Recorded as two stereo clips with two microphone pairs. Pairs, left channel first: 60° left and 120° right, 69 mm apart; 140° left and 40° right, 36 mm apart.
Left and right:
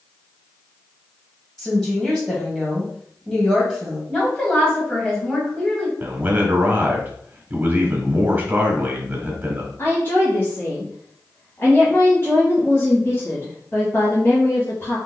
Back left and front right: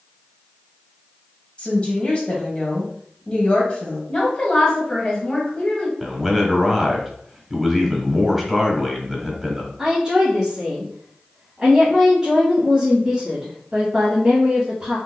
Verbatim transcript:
Some juniors that I know, New York Phil. No philosopher has more clearly. And when it arrived, it was even more startling than had been the. I enjoyed this scene, and yet my enjoyment was embittered both by the memory of the past.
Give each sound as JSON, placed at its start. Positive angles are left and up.
{"t": 1.6, "sound": "a woman speaking", "azimuth_deg": 125, "distance_m": 1.7}
{"t": 4.1, "sound": "a woman speaking", "azimuth_deg": 115, "distance_m": 1.7}
{"t": 6.0, "sound": "a man speaking", "azimuth_deg": -115, "distance_m": 1.0}
{"t": 9.8, "sound": "a woman speaking", "azimuth_deg": 30, "distance_m": 1.4}